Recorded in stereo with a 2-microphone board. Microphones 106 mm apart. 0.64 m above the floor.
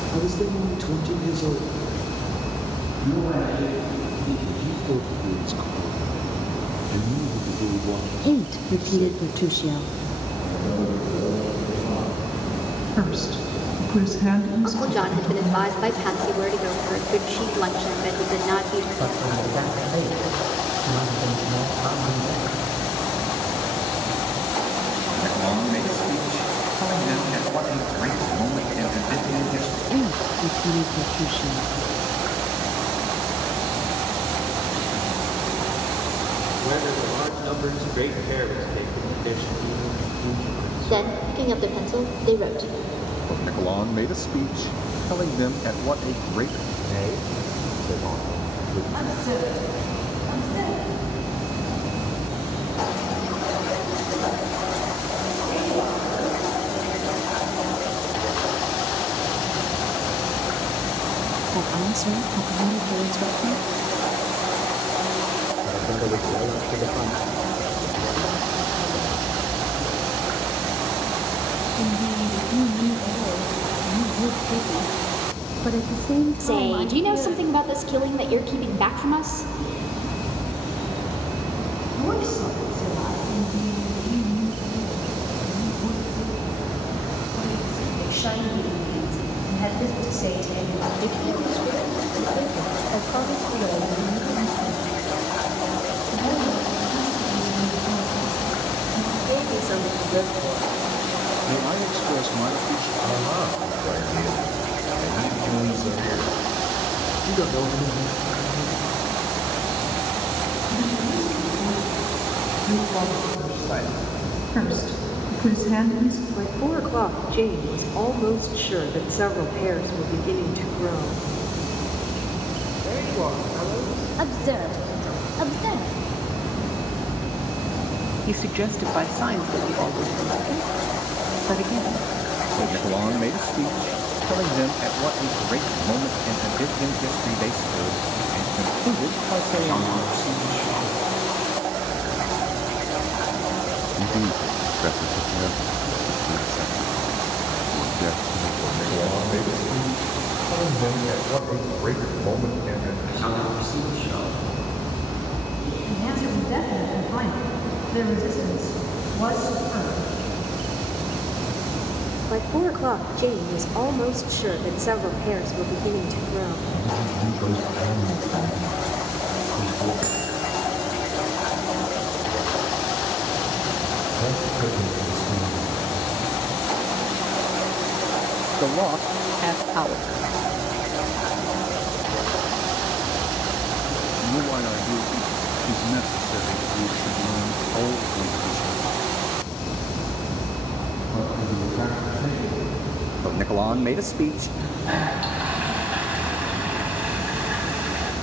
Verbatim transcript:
I was then only twenty years old. No idea. He thought the birds called. I knew that the bird wanted. Eight, repeated Bertuccio. First, put his hand in his Uncle John had been advised by Patsy where to go for a good cheap luncheon, but he did not eat her. McLawn made a speech, telling them that what a great moment in Davidian history. Eight, repeated Bertuccio. Where there's a large numbers, great care was taken that there should be no confusion or disorder. Then, picking up the pencil, they wrote. McLawn made a speech, telling them at what a great... Nay, said Arthur. Understood. Understood. That answer, how could many birds welcome? Arabella was well up to the front. You see how close I was. Indeed, if you knew all, you would pity. But at the same time, Say, I do you know fear... something about this killing that you're keeping back from us? Your son, said I. Indeed, if you knew all, you would pity. Please, make shiny opinions, and have little to say to anyone. If you will swear to the paper, I promise you that I will do nothing foolish. Well, it has to be a straightforward process, and we gave you something to live for. May I express my appreciation? Aha, cried Haley. I leave you in Zaire. You don't know any American communism? It is a risky process. Two o'clock at first sight. First, he put his hand in his... By four o'clock, Jane was almost sure that several hairs were beginning to grow. There you are, fellows. Observe, Pencil. Observe. He suggested by signs that we all go down together. But again, but McLawn made a speech, telling them at what a great moment in Adityan history they stood, and concluded by saying, Younger proceeded to follow. Indeed, what we better prepare them for the supreme sacrifice and for deaths more formidable. McLawn made a speech, telling them at what a great moment in Adityan. Younger proceeded to follow. The answer was definite and final. Their resistance was superb. By four o'clock, Jane was almost sure that several hairs were beginning to grow. Why did you leave those animals in here? These wolves... Correct equipment for the school room. The lost half hour. You know why I do? It is necessary that you should learn all that we have discovered. But for the attraction patient. So McLawn made a speech.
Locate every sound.
0.1 s a man speaking: centre (ahead or behind), 2 m
3.0 s a man speaking: 20° left (ahead or behind), 7.5 m
4.5 s a man speaking: 55° right (ahead or behind), 1.2 m
8.2 s a woman speaking: 35° left (ahead or behind), 0.7 m
10.4 s a man speaking: 85° left, 9 m
13.0 s a woman speaking: centre (ahead or behind), 3.5 m
14.6 s a woman speaking: 5° left (ahead or behind), 1.9 m
19.0 s a man speaking: 35° right (ahead or behind), 2.5 m
25.1 s a man speaking: 10° left (ahead or behind), 3.5 m
29.9 s a woman speaking: centre (ahead or behind), 0.5 m
36.6 s a man speaking: 45° right (ahead or behind), 2 m
40.9 s a woman speaking: 45° right (ahead or behind), 1.8 m
43.3 s a man speaking: 40° left (ahead or behind), 0.8 m
46.8 s a man speaking: centre (ahead or behind), 1.5 m
48.9 s a woman speaking: 30° right (ahead or behind), 5.5 m
55.5 s a woman speaking: 85° left, 10 m
61.5 s a woman speaking: 30° right (ahead or behind), 1.0 m
65.7 s a man speaking: 35° right (ahead or behind), 1.9 m
71.8 s a woman speaking: 15° left (ahead or behind), 1.0 m
76.4 s a woman speaking: 60° right (ahead or behind), 1.5 m
82.0 s a woman speaking: 10° left (ahead or behind), 5 m
83.3 s a woman speaking: 25° left (ahead or behind), 5 m
88.0 s a woman speaking: 25° left (ahead or behind), 4.5 m
91.0 s a woman speaking: 50° left (ahead or behind), 2.5 m
96.1 s a woman speaking: 60° left (ahead or behind), 3.5 m
99.1 s a woman speaking: 30° right (ahead or behind), 2 m
101.5 s a man speaking: 45° right (ahead or behind), 1.1 m
103.0 s a man speaking: 25° right (ahead or behind), 2 m
107.3 s a man speaking: 40° left (ahead or behind), 1.6 m
110.7 s a woman speaking: 20° left (ahead or behind), 4.5 m
114.5 s a woman speaking: 15° left (ahead or behind), 4 m
116.3 s a woman speaking: 20° left (ahead or behind), 1.9 m
122.8 s a woman speaking: 25° right (ahead or behind), 2.5 m
124.2 s a woman speaking: 35° right (ahead or behind), 1.4 m
128.3 s a woman speaking: 20° right (ahead or behind), 1.4 m
132.6 s a man speaking: 15° right (ahead or behind), 0.7 m
139.5 s a man speaking: 25° left (ahead or behind), 5.5 m
144.0 s a man speaking: 25° right (ahead or behind), 0.6 m
148.6 s a man speaking: 10° left (ahead or behind), 3 m
153.1 s a man speaking: 20° left (ahead or behind), 7.5 m
155.9 s a woman speaking: 25° left (ahead or behind), 4 m
162.3 s a woman speaking: 25° right (ahead or behind), 1.4 m
166.7 s a man speaking: 80° left, 3 m
170.0 s a bicycle bell: 15° right (ahead or behind), 6.5 m
174.2 s a man speaking: 30° left (ahead or behind), 3.5 m
178.6 s a man speaking: 20° right (ahead or behind), 0.5 m
184.2 s a man speaking: 35° left (ahead or behind), 0.8 m
191.1 s a man speaking: 35° left (ahead or behind), 5 m
193.2 s a man speaking: 25° right (ahead or behind), 1.0 m
194.6 s a toilet flushing: 15° right (ahead or behind), 3 m